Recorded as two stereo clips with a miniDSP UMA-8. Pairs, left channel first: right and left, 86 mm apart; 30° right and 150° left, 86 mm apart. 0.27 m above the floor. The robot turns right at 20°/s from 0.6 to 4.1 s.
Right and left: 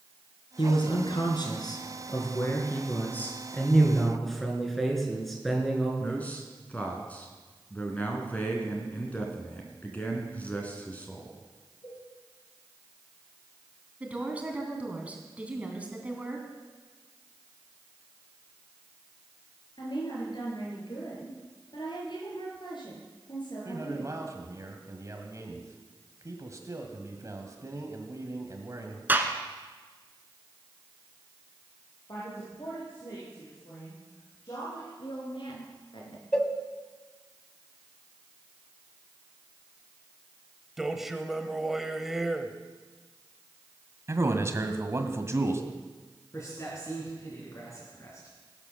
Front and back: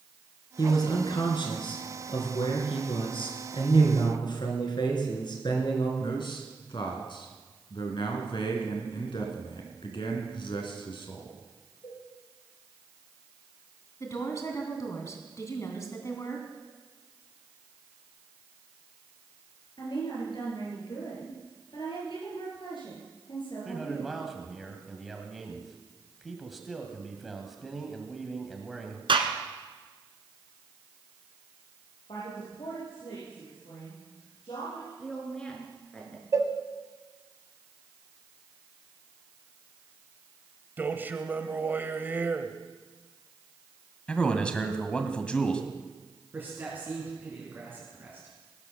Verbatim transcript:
He was unconscious of where he was and knew not the friendly faces bending over. Those thoughts, though now vague and indefinite, again possessed his soul. The doors are double doors. Did you notice that they were? I may not have done her any good, but I have given her pleasure, and so two hundred miles from here, in the Alleghenies, people still can be found spinning and weaving and wearing... By the reported snakes, he explained. John, the old man, right there. Don't you remember why you're here? Everyone has heard of her wonderful jewels. Her steps seem to pity the grassy crest.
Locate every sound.
0.6 s a man speaking: 70° right, 3.5 m; by 5.9 s straight ahead, 3.5 m
6.0 s a man speaking: 20° right, 2.5 m
11.8 s a cowbell: 60° right, 7 m
14.0 s a woman speaking: 20° left, 2.5 m
19.8 s a woman speaking: 60° right, 5.5 m
23.6 s a man speaking: 60° left, 1.8 m
29.1 s a gunshot: 155° left, 1.4 m
32.1 s a woman speaking: 50° right, 6 m
35.0 s a woman speaking: 110° right, 4 m
36.3 s a cowbell: 165° right, 1.2 m
40.8 s a man speaking: 170° left, 1.1 m
44.1 s a man speaking: 45° left, 1.6 m
46.3 s a man speaking: 145° right, 4 m